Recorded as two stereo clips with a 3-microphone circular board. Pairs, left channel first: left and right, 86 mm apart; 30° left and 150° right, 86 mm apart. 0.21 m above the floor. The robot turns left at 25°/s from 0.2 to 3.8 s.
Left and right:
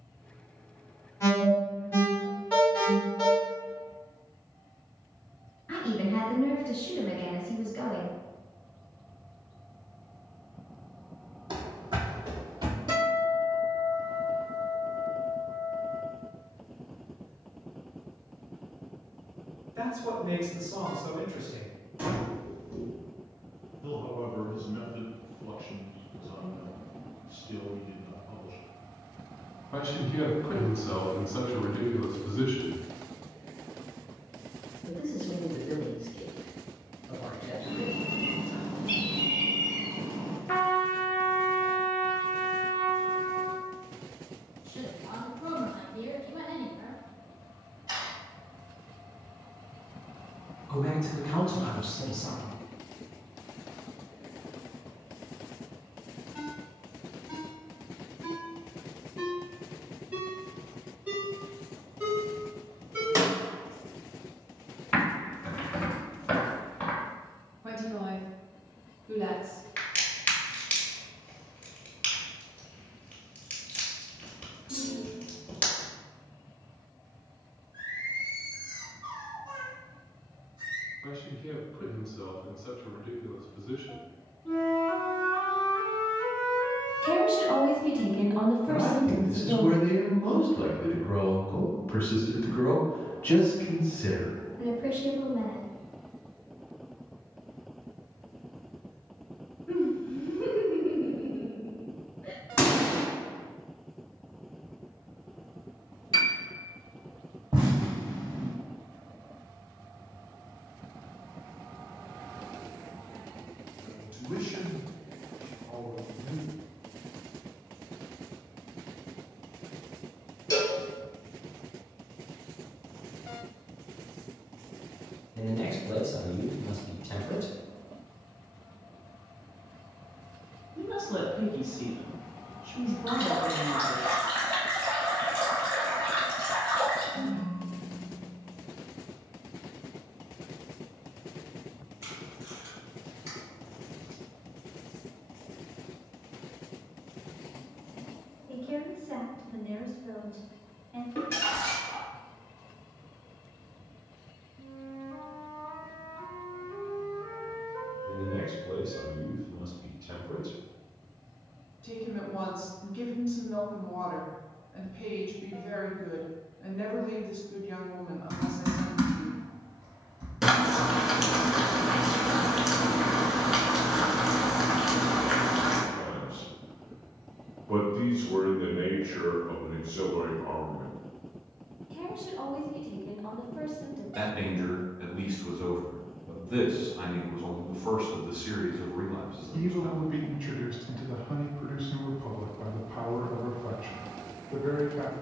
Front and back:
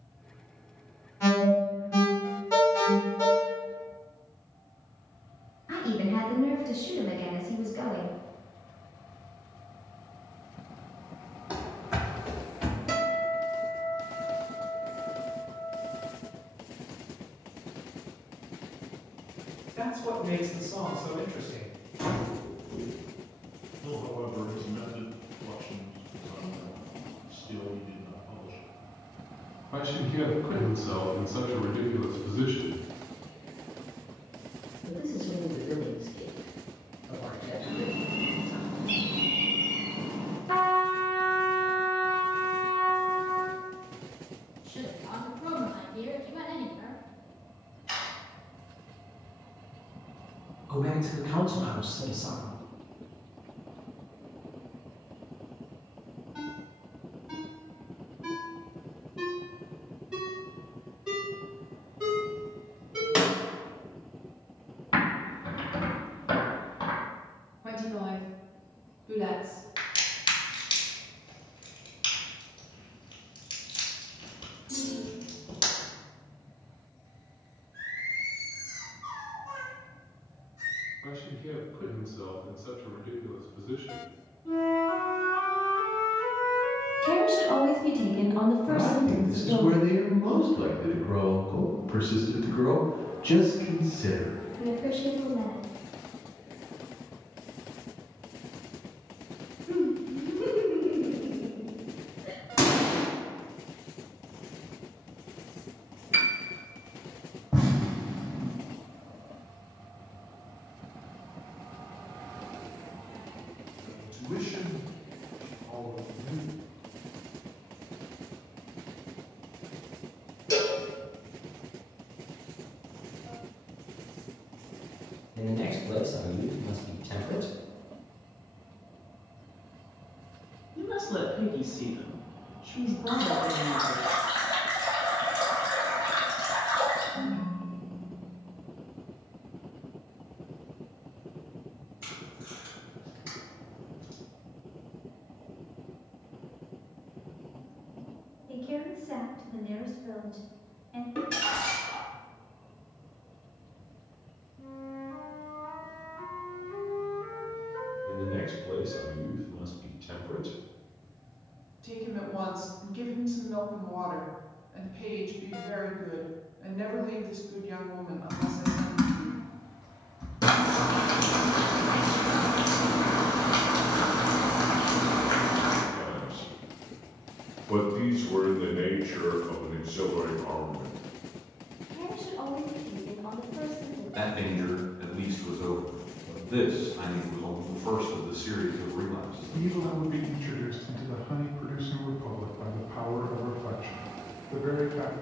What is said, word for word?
I even had the nerve to shoot him again as he was going. That's what makes the song so interesting. Hill, however, his method, collections, design, still he did not publish it. Why should he have put himself in such a ridiculous position? But this is only the villain's gift of our judgment. Should have gone to Cromer, my dear, if you went anywhere. Go back to the council house, said Asano. twenty-nine. Relax. Why should he have put himself in such a ridiculous position? Care should always be taken on the first I symptom think this of is where they are most likely to grow, Uncle, persisted the girl. Just consider. An appreciable man. Intuition, she already knew. In the next place, our youth must be temperate. You must let Pinky see them. She was brought up in the market. They carry the sack to the nearest village and... In the next place, our youth must be temperate. Take him at once, and give him some milk and water. And Page, be very good, and never leave this good young woman unless I send for you. Times. But these were in the nature of an auxiliary armament. Care should always be taken on the first symptom. That danger, at least, was over. But this, I think, was only the first of the series of relapses. Evil would be introduced into the honey-producing republic by the power of reflection. The very fact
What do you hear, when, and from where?
1.2 s an alarm: 65° left, 1.8 m; by 3.3 s 10° left, 1.8 m
5.7 s a woman speaking: 35° left, 1.9 m
11.5 s running footsteps: 75° right, 0.6 m; by 12.8 s 60° right, 1.7 m
12.9 s a guitar: 65° right, 1.4 m
19.8 s a man speaking: 85° right, 2.0 m
22.0 s breathing: 45° right, 0.9 m
23.8 s a man speaking: 45° right, 1.6 m
29.7 s a man speaking: 70° left, 1.2 m
34.9 s a man speaking: 65° left, 1.2 m
37.6 s a bird: 105° right, 1.3 m
40.5 s a trumpet: 25° left, 0.8 m
44.6 s a woman speaking: 60° right, 1.4 m
47.9 s a camera shutter: 60° right, 1.9 m
50.7 s a man speaking: 150° left, 1.3 m
56.4 s a ringtone: 90° right, 1.0 m
63.1 s a snare drum: 75° right, 1.1 m
64.9 s typing on a keyboard: 25° left, 1.2 m
67.6 s a woman speaking: 100° right, 1.2 m
69.8 s a crack: 20° left, 1.1 m
74.7 s a clunk: 15° right, 1.3 m
77.7 s singing: 95° right, 1.4 m
81.0 s a man speaking: 10° left, 1.7 m
84.5 s a flute: 35° left, 1.7 m
87.0 s a woman speaking: 40° right, 1.0 m
88.7 s a man speaking: 60° left, 1.1 m
94.6 s a woman speaking: 30° right, 1.9 m
99.7 s laughter: 85° left, 1.0 m
102.6 s a pop: 40° left, 1.6 m
106.1 s a piano: 90° right, 1.1 m
107.5 s an explosion: 60° right, 1.8 m
113.8 s a man speaking: 110° right, 1.0 m
120.5 s a cowbell: 60° left, 1.0 m
125.3 s a man speaking: 80° left, 1.1 m
130.8 s a woman speaking: 70° right, 1.8 m
133.1 s a running tap: 30° left, 1.5 m
137.1 s a ringtone: 90° right, 1.8 m
142.0 s tape being pulled: 105° right, 1.2 m
148.5 s a woman speaking: 85° right, 1.1 m
151.2 s crumpling: 100° left, 1.0 m
154.6 s a flute: 40° right, 0.6 m
158.1 s a man speaking: 50° right, 1.9 m
161.8 s a woman speaking: 110° left, 1.1 m
168.3 s typing on a keyboard: 65° right, 1.0 m
170.4 s frying: 5° right, 0.6 m
175.9 s a man speaking: 60° right, 2.0 m
181.9 s a woman speaking: 25° right, 1.1 m
184.2 s a man speaking: 135° right, 1.0 m
189.5 s a man speaking: 25° right, 1.3 m